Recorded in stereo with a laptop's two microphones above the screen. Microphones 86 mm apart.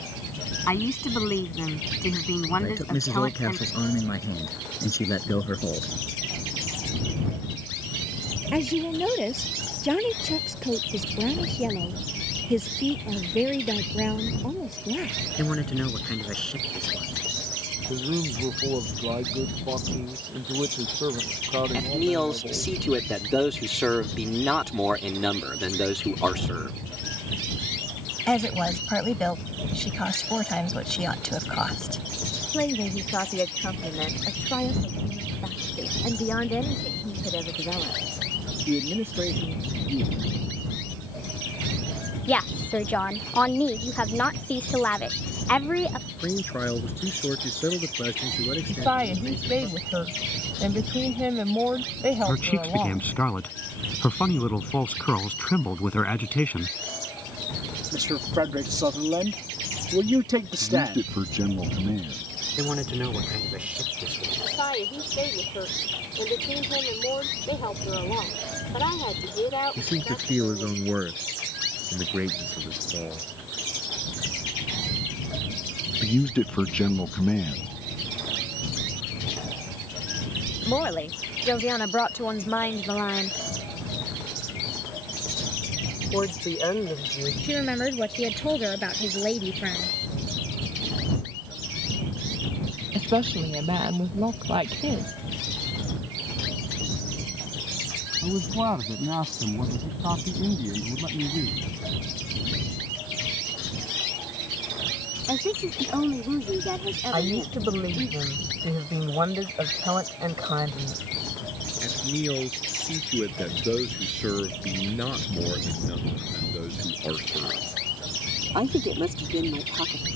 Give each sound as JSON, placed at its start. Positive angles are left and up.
{"t": 0.7, "sound": "a woman speaking", "side_deg": 30}
{"t": 2.6, "sound": "a man speaking", "side_deg": 40}
{"t": 8.5, "sound": "a woman speaking", "side_deg": 0}
{"t": 15.4, "sound": "a man speaking", "side_deg": 10}
{"t": 17.9, "sound": "a man speaking", "side_deg": -65}
{"t": 21.7, "sound": "a man speaking", "side_deg": 0}
{"t": 28.3, "sound": "a woman speaking", "side_deg": 5}
{"t": 32.5, "sound": "a woman speaking", "side_deg": 20}
{"t": 38.7, "sound": "a man speaking", "side_deg": -30}
{"t": 42.3, "sound": "a woman speaking", "side_deg": 15}
{"t": 46.1, "sound": "a man speaking", "side_deg": 25}
{"t": 48.7, "sound": "a woman speaking", "side_deg": -20}
{"t": 52.3, "sound": "a man speaking", "side_deg": 20}
{"t": 57.9, "sound": "a man speaking", "side_deg": -45}
{"t": 60.6, "sound": "a man speaking", "side_deg": -45}
{"t": 62.6, "sound": "a man speaking", "side_deg": -15}
{"t": 64.4, "sound": "a woman speaking", "side_deg": 70}
{"t": 69.8, "sound": "a man speaking", "side_deg": -20}
{"t": 76.0, "sound": "a man speaking", "side_deg": 10}
{"t": 80.7, "sound": "a woman speaking", "side_deg": 25}
{"t": 86.1, "sound": "a woman speaking", "side_deg": 45}
{"t": 87.4, "sound": "a woman speaking", "side_deg": 0}
{"t": 92.9, "sound": "a woman speaking", "side_deg": -80}
{"t": 98.2, "sound": "a man speaking", "side_deg": -40}
{"t": 105.3, "sound": "a woman speaking", "side_deg": -30}
{"t": 107.1, "sound": "a woman speaking", "side_deg": -50}
{"t": 111.8, "sound": "a man speaking", "side_deg": -10}
{"t": 118.5, "sound": "a woman speaking", "side_deg": -80}